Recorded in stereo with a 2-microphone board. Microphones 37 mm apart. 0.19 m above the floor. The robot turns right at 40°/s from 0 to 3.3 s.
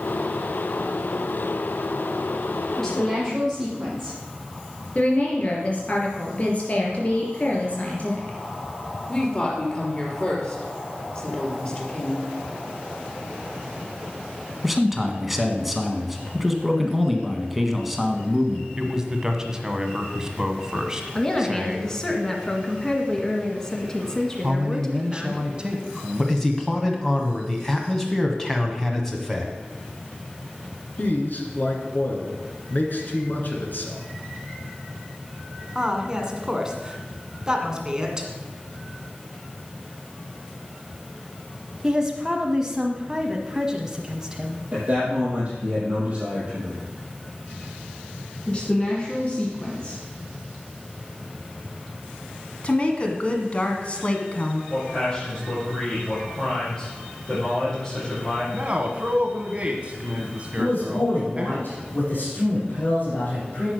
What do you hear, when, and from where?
2.8 s a woman speaking: 15° left (ahead or behind), 6.5 m; by 4.2 s 10° right (ahead or behind), 6.5 m
5.0 s a woman speaking: 40° left (ahead or behind), 3.5 m
9.1 s a woman speaking: 30° left (ahead or behind), 4 m
14.6 s a man speaking: 5° right (ahead or behind), 1.4 m
18.8 s a man speaking: 15° right (ahead or behind), 1.2 m
21.1 s a woman speaking: 15° left (ahead or behind), 1.9 m
24.4 s a man speaking: 25° right (ahead or behind), 1.2 m
26.2 s a man speaking: 10° left (ahead or behind), 1.4 m
31.0 s a man speaking: 50° left (ahead or behind), 2.5 m
35.8 s a woman speaking: 20° right (ahead or behind), 1.8 m
41.8 s a woman speaking: 15° right (ahead or behind), 1.0 m
44.7 s a man speaking: 35° right (ahead or behind), 6 m
48.5 s a woman speaking: 30° left (ahead or behind), 2.0 m
52.6 s a woman speaking: 30° left (ahead or behind), 1.8 m
54.7 s a man speaking: 15° left (ahead or behind), 6 m
58.5 s a man speaking: 35° right (ahead or behind), 1.2 m
60.6 s a man speaking: 55° left (ahead or behind), 5 m